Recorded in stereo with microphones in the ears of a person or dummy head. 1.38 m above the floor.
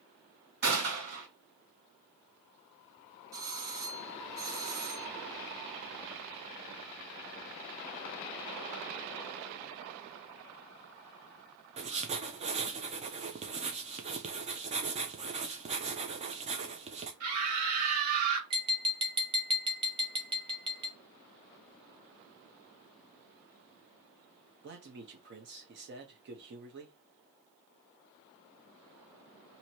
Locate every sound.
0.6 s a gunshot: 50° right (ahead or behind), 2 m
3.3 s a doorbell: 20° right (ahead or behind), 0.8 m
11.8 s writing: 25° right (ahead or behind), 0.6 m
17.2 s a scream: 85° right, 1.3 m
18.5 s tapping: 20° right (ahead or behind), 0.6 m
24.6 s a man speaking: 40° right (ahead or behind), 0.6 m